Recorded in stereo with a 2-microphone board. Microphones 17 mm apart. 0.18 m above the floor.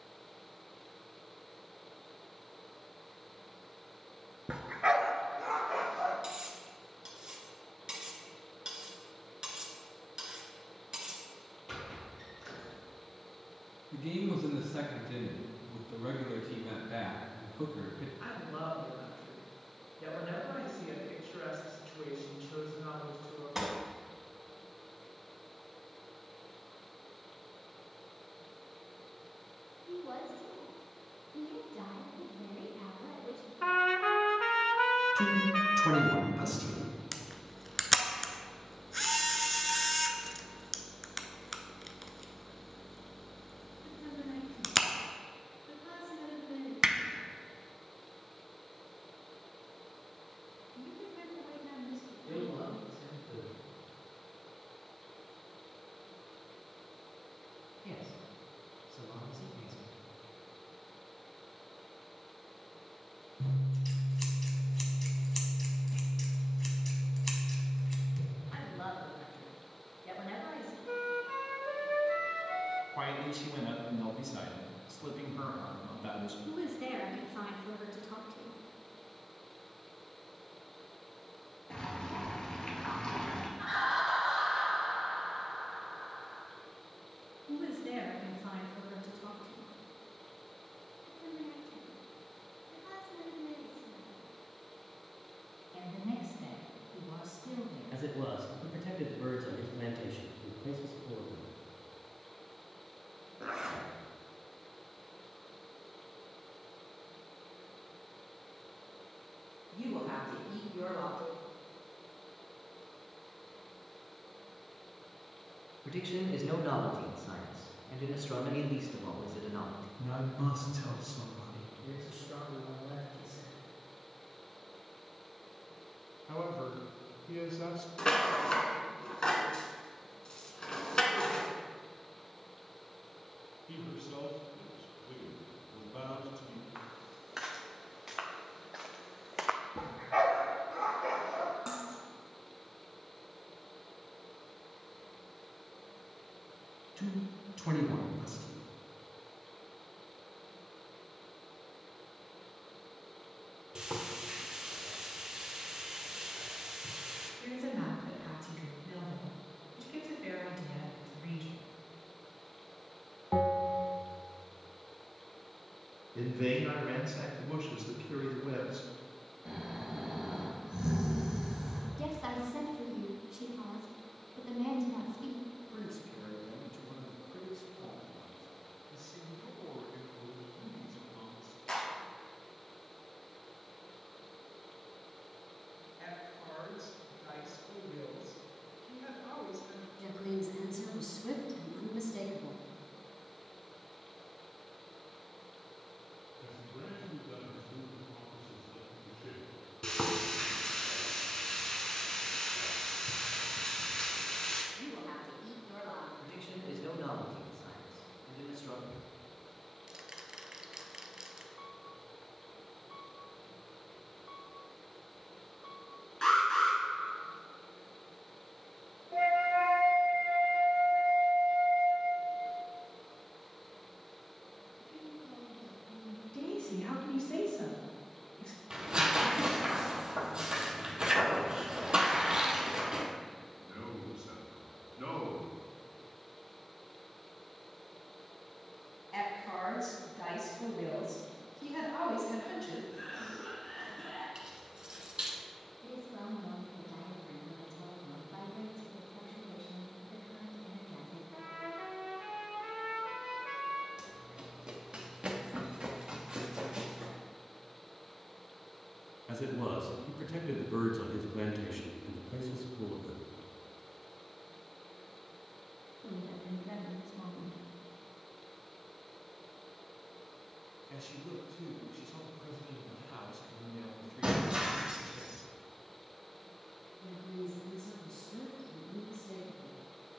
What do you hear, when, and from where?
4.5 s a dog barking: 75° right (ahead or behind), 0.5 m; by 6.1 s centre (ahead or behind), 1.7 m
6.2 s cutlery clinking: 45° right (ahead or behind), 1.4 m
11.7 s a squeak: 5° left (ahead or behind), 2.5 m
13.9 s a man speaking: 15° right (ahead or behind), 1.4 m
18.2 s a woman speaking: 35° left (ahead or behind), 2 m
23.6 s a gunshot: 15° right (ahead or behind), 1.8 m
29.9 s a woman speaking: 45° left (ahead or behind), 3 m
33.6 s a trumpet: 30° left (ahead or behind), 0.5 m
35.1 s a man speaking: centre (ahead or behind), 1.4 m
37.1 s a camera shutter: 5° left (ahead or behind), 0.5 m
43.8 s a woman speaking: 40° left (ahead or behind), 2.5 m
46.8 s hammering: 40° right (ahead or behind), 0.6 m
50.8 s a woman speaking: 20° right (ahead or behind), 1.0 m
52.2 s a man speaking: 55° left (ahead or behind), 2.5 m
57.8 s a man speaking: 25° left (ahead or behind), 1.3 m
63.4 s scissors: 15° left (ahead or behind), 1.0 m
68.5 s a woman speaking: 30° left (ahead or behind), 1.4 m
70.9 s a flute: 25° right (ahead or behind), 0.7 m
72.9 s a man speaking: 10° right (ahead or behind), 1.1 m
76.5 s a woman speaking: 25° right (ahead or behind), 1.4 m
81.7 s boiling: 65° left (ahead or behind), 1.4 m
83.6 s laughter: 20° right (ahead or behind), 2.5 m
87.5 s a woman speaking: 30° right (ahead or behind), 2 m
91.0 s a woman speaking: 35° left (ahead or behind), 2 m
95.7 s a woman speaking: 20° right (ahead or behind), 1.0 m
97.9 s a man speaking: 15° right (ahead or behind), 1.2 m
103.4 s a zipper: 45° right (ahead or behind), 0.8 m
109.7 s a woman speaking: 5° right (ahead or behind), 1.9 m
111.2 s a cowbell: 70° right (ahead or behind), 2 m
115.8 s a man speaking: 5° left (ahead or behind), 1.2 m
120.0 s a man speaking: centre (ahead or behind), 1.1 m
121.8 s a man speaking: 40° right (ahead or behind), 3 m
126.3 s a man speaking: 25° left (ahead or behind), 1.2 m
128.0 s a rattle: 50° left (ahead or behind), 0.9 m
133.7 s a man speaking: 25° left (ahead or behind), 1.5 m
136.8 s footsteps: 20° right (ahead or behind), 1.9 m; by 139.6 s 15° right (ahead or behind), 0.5 m
139.8 s a dog barking: 20° right (ahead or behind), 1.7 m
141.7 s cutlery clinking: 35° right (ahead or behind), 1.2 m
147.0 s a man speaking: 25° right (ahead or behind), 1.3 m
153.8 s frying: 55° right (ahead or behind), 1.6 m
157.4 s a woman speaking: 20° right (ahead or behind), 2.5 m
163.3 s a bell: 25° left (ahead or behind), 0.7 m
166.2 s a man speaking: 35° right (ahead or behind), 1.2 m
169.4 s snoring: 60° right (ahead or behind), 2.5 m
172.0 s a woman speaking: 35° right (ahead or behind), 1.2 m
175.6 s a man speaking: 30° left (ahead or behind), 1.4 m
178.9 s a man speaking: 20° left (ahead or behind), 1.2 m
181.7 s a clap: 40° left (ahead or behind), 2.5 m
186.0 s a woman speaking: 5° right (ahead or behind), 2 m
190.0 s a woman speaking: 25° left (ahead or behind), 1.3 m
196.4 s a man speaking: 45° left (ahead or behind), 1.5 m
199.8 s frying: 45° left (ahead or behind), 0.9 m
204.8 s a woman speaking: 25° left (ahead or behind), 1.8 m
206.2 s a man speaking: 35° left (ahead or behind), 1.5 m
208.9 s ticking: 45° right (ahead or behind), 0.7 m
211.6 s a camera shutter: 65° right (ahead or behind), 0.7 m
216.2 s an alarm: 35° left (ahead or behind), 1.6 m
219.1 s a flute: 55° right (ahead or behind), 0.7 m
224.8 s a woman speaking: 20° left (ahead or behind), 1.5 m
226.3 s a woman speaking: 70° left (ahead or behind), 2.5 m
228.7 s tearing paper: 60° right (ahead or behind), 1.4 m
233.6 s a man speaking: 50° right (ahead or behind), 2.0 m
239.1 s a woman speaking: 10° left (ahead or behind), 1.2 m
242.9 s a cough: 25° left (ahead or behind), 2.5 m
244.3 s keys jangling: 50° right (ahead or behind), 1.6 m
245.8 s a woman speaking: 20° left (ahead or behind), 1.6 m
251.3 s a trumpet: 45° right (ahead or behind), 1.5 m
254.0 s running footsteps: 50° right (ahead or behind), 1.6 m
259.3 s a man speaking: centre (ahead or behind), 1.2 m
266.0 s a woman speaking: 25° right (ahead or behind), 1.3 m
270.9 s a man speaking: 10° left (ahead or behind), 1.3 m
274.2 s breaking glass: 70° right (ahead or behind), 1.9 m
277.0 s a woman speaking: 45° left (ahead or behind), 1.7 m